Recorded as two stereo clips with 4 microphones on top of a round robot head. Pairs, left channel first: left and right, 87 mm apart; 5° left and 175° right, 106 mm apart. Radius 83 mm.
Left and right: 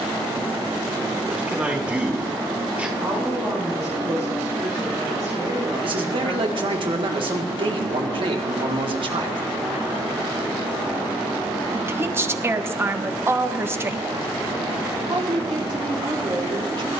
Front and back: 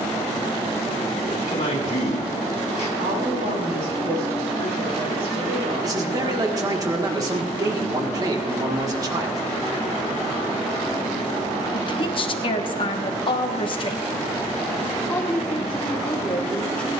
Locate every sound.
1.3 s a man speaking: 15° right, 2 m
3.0 s a woman speaking: 155° right, 7 m
5.8 s a man speaking: 115° right, 1.6 m
11.7 s a woman speaking: 30° right, 1.3 m
15.1 s a woman speaking: 70° right, 2.5 m